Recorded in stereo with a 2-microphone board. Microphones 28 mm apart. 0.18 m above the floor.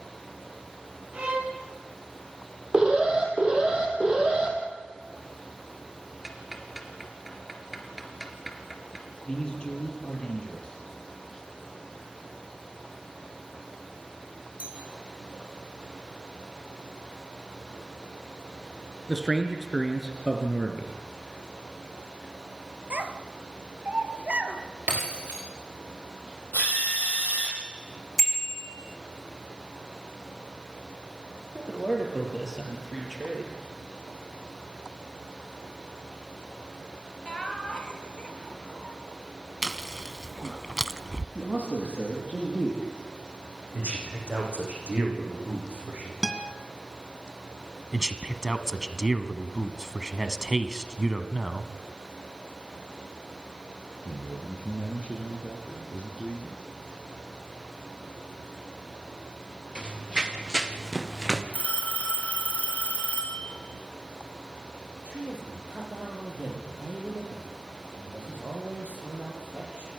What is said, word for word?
These Jews are dangerous. The strange experience of the Nordby. An article this on free trade. The hospital said it's just deep. And she picked out such dear little boots for she. And she picked out such dear little boots, for she has taste you don't know.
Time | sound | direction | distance
1.1 | a violin | 45° right (ahead or behind) | 8.5 m
2.7 | an alarm | 30° right (ahead or behind) | 4 m
6.2 | ticking | 5° right (ahead or behind) | 3 m
9.2 | a man speaking | 30° left (ahead or behind) | 5 m
14.6 | a chime | 45° right (ahead or behind) | 3.5 m
19.1 | a man speaking | 15° right (ahead or behind) | 2.5 m
22.9 | a child speaking | 50° right (ahead or behind) | 2.0 m
24.9 | breaking glass | 70° right (ahead or behind) | 7.5 m
26.5 | a drill | 65° left (ahead or behind) | 6 m
28.2 | a bicycle bell | centre (ahead or behind) | 7 m
31.6 | a man speaking | 10° right (ahead or behind) | 4.5 m
37.2 | laughter | 40° left (ahead or behind) | 3 m
39.6 | chewing | 15° right (ahead or behind) | 0.6 m
41.4 | a man speaking | 45° right (ahead or behind) | 6.5 m
43.7 | a man speaking | 75° right (ahead or behind) | 7.5 m
46.2 | a guitar | 10° left (ahead or behind) | 1.5 m
47.9 | a man speaking | 20° right (ahead or behind) | 1.2 m
54.0 | a man speaking | 60° left (ahead or behind) | 2.5 m
59.8 | running footsteps | 35° right (ahead or behind) | 3.5 m
61.5 | a phone ringing | 65° left (ahead or behind) | 5 m
65.0 | a man speaking | 75° right (ahead or behind) | 6.5 m